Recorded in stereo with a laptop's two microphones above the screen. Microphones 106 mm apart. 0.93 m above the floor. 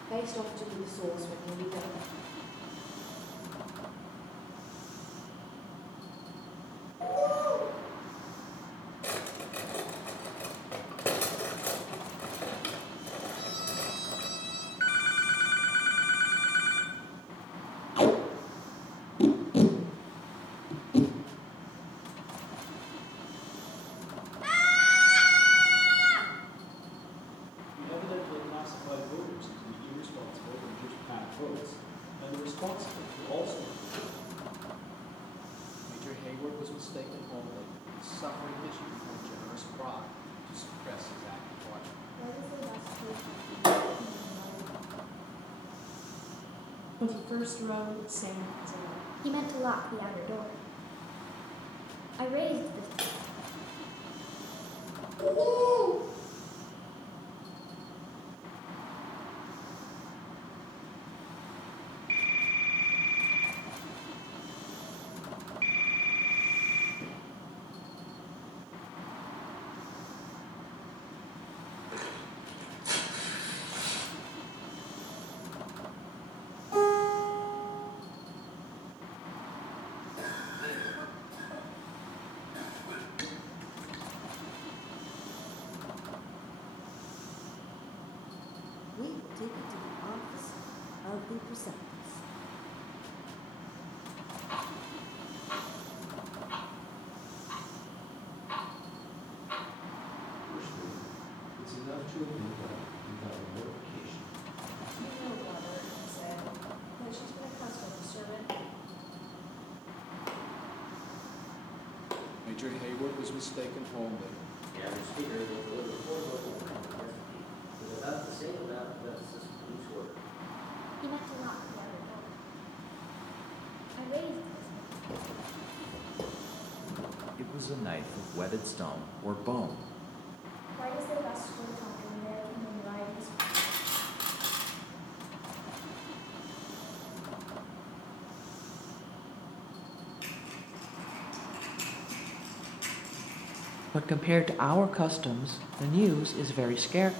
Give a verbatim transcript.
Paste off to be the sauce when you leave it. And the responsible to also Major Hayward was mistaken only, suffering issue from generous pride to suppress his active heart. twenty-first row, same as well. He meant to lock the outer door. I raised the... Ooh! We will take it to the office of the preceptors. Firstly, it's enough to admit that without a notification. Do you know, Robert, he said, that she's going to consult the servant? Major Hayward was mistaken only. The average speaker will deliver four local recipe with about the same amount of emphasis for each word. He meant to lock the outer door. I raised this. It was a knife of whetted stone or bone. Why does the best school talk in American and varieties? But compared to our customs, the news is very scarce.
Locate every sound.
0.1 s a woman speaking: 5° right (ahead or behind), 3 m
7.0 s a bird: 80° left, 4.5 m
9.0 s a drawer: 20° left (ahead or behind), 0.8 m
13.3 s a trumpet: 50° right (ahead or behind), 4.5 m
14.8 s a phone ringing: 35° left (ahead or behind), 0.8 m
18.0 s tape being pulled: 70° left (ahead or behind), 0.8 m
24.4 s a scream: 5° left (ahead or behind), 1.0 m
27.8 s a man speaking: 60° left (ahead or behind), 1.8 m
33.9 s a microwave: 10° left (ahead or behind), 4 m
35.9 s a man speaking: 10° right (ahead or behind), 1.8 m
42.2 s a woman speaking: 55° right (ahead or behind), 1.0 m
43.6 s a thud: 55° right (ahead or behind), 1.3 m
47.0 s a woman speaking: 65° right (ahead or behind), 1.2 m
49.2 s a woman speaking: 40° right (ahead or behind), 1.4 m
53.0 s breaking glass: 5° right (ahead or behind), 2 m
55.2 s a bird: 75° left (ahead or behind), 2.5 m
62.1 s a phone ringing: 80° right, 1.5 m
67.0 s a gunshot: 55° left (ahead or behind), 4 m
71.9 s tearing paper: 40° right (ahead or behind), 2.5 m
76.7 s a guitar: 60° right (ahead or behind), 5 m
80.2 s a cough: 45° right (ahead or behind), 2.5 m
83.2 s dishes clattering: 15° right (ahead or behind), 3 m
89.0 s a woman speaking: 40° left (ahead or behind), 0.9 m
94.5 s ticking: 15° left (ahead or behind), 0.8 m
100.5 s a man speaking: 10° left (ahead or behind), 2.5 m
104.9 s a woman speaking: 50° left (ahead or behind), 3.5 m
108.5 s chopping: 35° left (ahead or behind), 1.1 m
112.5 s a man speaking: centre (ahead or behind), 1.3 m
114.7 s a man speaking: 25° right (ahead or behind), 3 m
121.0 s a woman speaking: 50° right (ahead or behind), 1.6 m
124.9 s footsteps: 20° right (ahead or behind), 1.1 m; by 128.3 s 70° left (ahead or behind), 2.5 m
127.4 s a man speaking: 20° right (ahead or behind), 0.6 m
130.8 s a woman speaking: 25° left (ahead or behind), 4.5 m
133.4 s cutlery clinking: 50° right (ahead or behind), 1.4 m
140.2 s typing on a keyboard: 55° left (ahead or behind), 3 m
143.9 s a woman speaking: 10° right (ahead or behind), 0.5 m